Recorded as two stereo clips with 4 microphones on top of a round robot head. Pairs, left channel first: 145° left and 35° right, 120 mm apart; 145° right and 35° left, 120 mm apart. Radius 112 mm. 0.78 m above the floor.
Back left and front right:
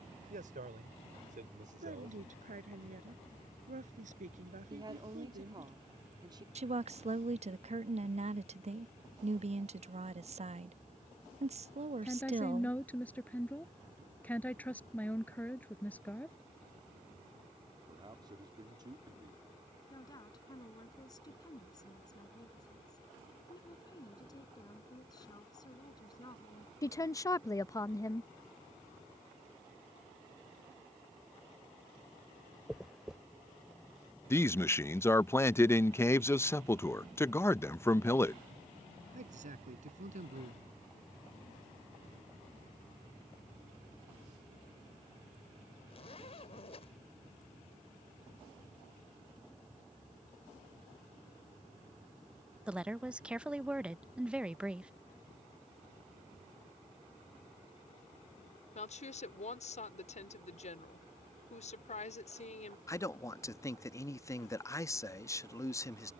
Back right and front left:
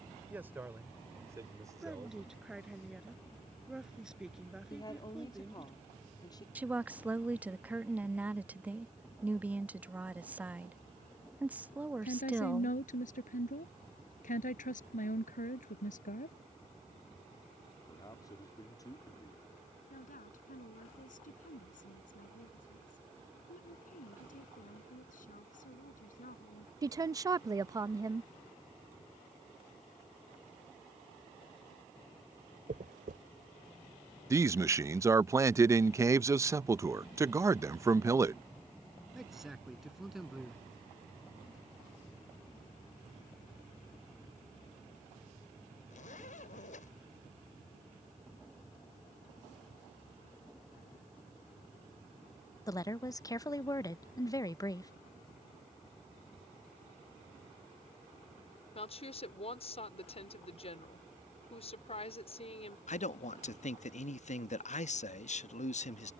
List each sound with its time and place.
0.3 s a man speaking: 45° right; by 2.2 s 25° right
1.8 s a woman speaking: 50° right
4.7 s a woman speaking: 90° right
6.5 s a woman speaking: 45° right
12.0 s a woman speaking: 135° right
17.9 s a man speaking: 85° right
19.9 s a woman speaking: 155° right
26.8 s a woman speaking: 90° left
32.7 s a dropped coin: 55° left
34.3 s a man speaking: 85° left
39.1 s a man speaking: 55° right
45.9 s a zipper: 170° right
52.7 s a woman speaking: 110° right
58.8 s a woman speaking: 175° left
62.9 s a man speaking: 150° right